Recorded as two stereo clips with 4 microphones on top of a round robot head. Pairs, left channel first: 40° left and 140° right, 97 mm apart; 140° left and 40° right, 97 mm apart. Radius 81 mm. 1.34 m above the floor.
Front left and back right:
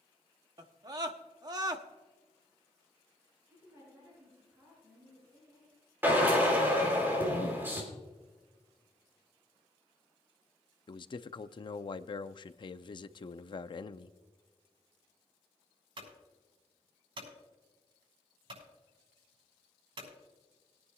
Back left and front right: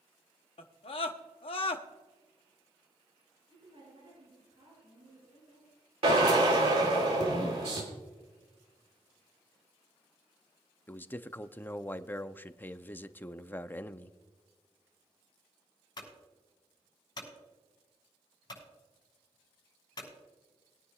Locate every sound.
0.6 s a scream: 170° left, 1.0 m
3.5 s a woman speaking: 75° right, 6 m
6.0 s a drill: 70° right, 3 m
10.9 s a man speaking: 70° left, 0.5 m
16.0 s a clunk: 175° right, 6 m